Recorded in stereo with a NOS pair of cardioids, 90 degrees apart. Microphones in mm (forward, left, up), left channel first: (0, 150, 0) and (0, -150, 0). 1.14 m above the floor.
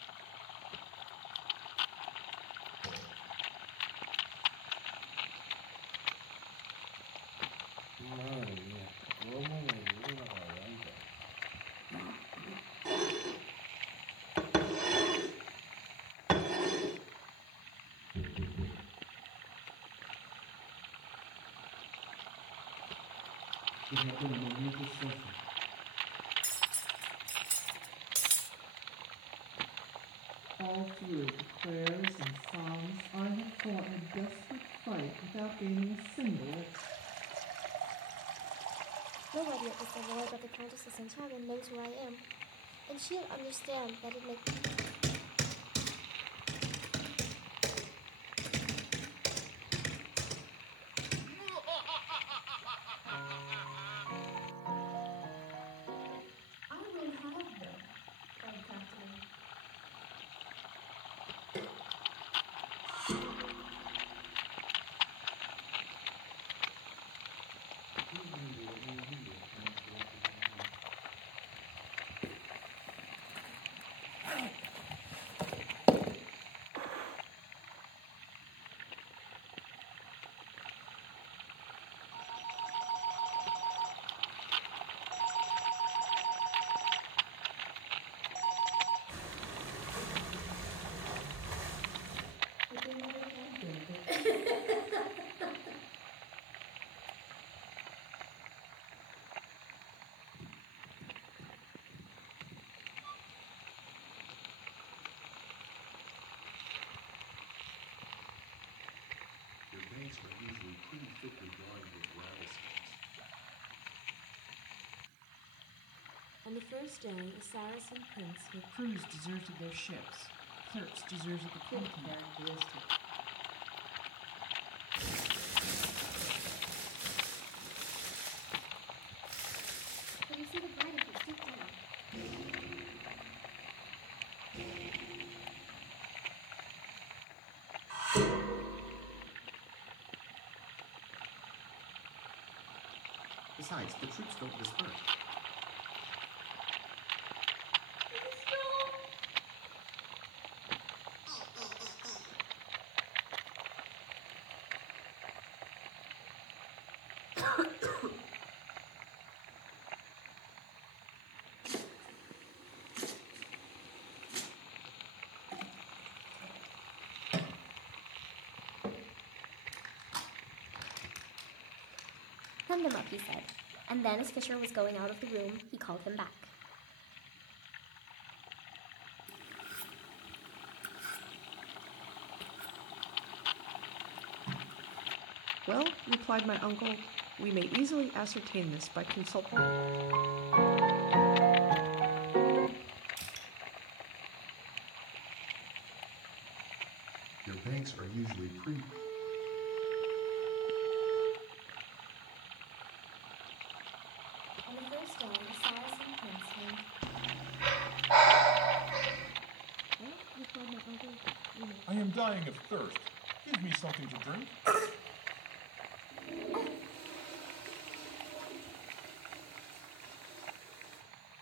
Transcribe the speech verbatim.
Madre mía, cómo me duele la garganta. Fíjate el momento soso. All through the prayers and psalms, I have fought a desperate fight without gaining a single victory. Nobody is the Lord, but the Countess of Santana knows who I am, and she'll understand that it makes... I will have them, cried Catherine. Banks are usually pretty thickly lined with rattlesnakes. On the first day, a Saracen prince with crews deserted their ships. Clerks deserted the company and ballistic. Can you see the bride if you stoop down? Besides, the troops don't disperse. Send them up, he said. And then, as Fisher was going out of the room, he called him back. Well, replied my uncle, we may easily ascertain this by consulting. Your banks are usually pretty. I am dying of thirst. Give me something to drink.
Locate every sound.
2.8 s tapping: 60° right, 3.5 m
8.0 s a cough: 30° right, 1.1 m
12.8 s dishes clattering: 25° right, 1.3 m
18.1 s knocking: 45° right, 3.5 m
23.9 s a man speaking: 40° right, 2.5 m
26.4 s cutlery clinking: 40° right, 1.1 m
30.6 s a woman speaking: 30° right, 2 m
36.7 s a running tap: 55° right, 0.5 m
39.3 s a woman speaking: 15° right, 0.7 m
44.5 s typing on a keyboard: 35° right, 2.5 m
51.3 s laughter: 60° right, 0.9 m
53.0 s a piano: 60° right, 1.3 m
56.7 s a woman speaking: 50° right, 3.5 m
61.5 s a snare drum: 40° right, 3.5 m
62.9 s dishes clattering: 15° right, 1.1 m
68.1 s a man speaking: 70° right, 2.5 m
72.2 s a zipper: 5° right, 0.7 m
76.7 s a gunshot: 70° right, 0.6 m
82.1 s a phone ringing: 35° right, 1.2 m
89.1 s breathing: 50° right, 2.5 m
92.7 s a woman speaking: 40° right, 4.5 m
94.1 s a giggle: 60° right, 4 m
100.3 s tapping: 55° right, 1.8 m
103.0 s a violin: 55° right, 2 m
109.7 s a man speaking: 65° right, 1.6 m
116.5 s a woman speaking: 40° right, 0.9 m
118.7 s a woman speaking: 25° right, 1.2 m
121.7 s a man speaking: 70° right, 1.7 m
125.0 s crumpling: 60° right, 4.5 m
130.3 s a woman speaking: 70° right, 2.5 m
132.1 s a rattle: 40° right, 5.5 m
137.9 s dishes clattering: 50° right, 2.5 m
143.6 s a man speaking: 40° right, 2 m
148.1 s crying: 70° right, 3.5 m
151.3 s laughter: 70° right, 6 m
157.4 s a cough: 60° right, 1.6 m
161.7 s chopping: 30° right, 2 m
165.5 s a clink: 35° right, 1.7 m
169.7 s crushing: 45° right, 3 m
172.7 s a woman speaking: 55° right, 0.8 m
179.3 s cutlery clinking: 25° right, 1.5 m
184.2 s tape being pulled: 45° right, 4.5 m
185.7 s a woman speaking: 55° right, 0.6 m
189.5 s a piano: 35° right, 0.8 m
193.2 s crushing: 65° right, 3.5 m
197.5 s a man speaking: 45° right, 2.5 m
198.9 s a violin: 55° right, 2 m
204.7 s a woman speaking: 50° right, 2 m
207.0 s breathing: 65° right, 1.0 m
210.0 s a woman speaking: 25° right, 1.6 m
211.9 s a man speaking: 25° right, 1.0 m
214.7 s a baby crying: 35° right, 1.3 m
216.1 s a toilet flushing: 60° right, 1.8 m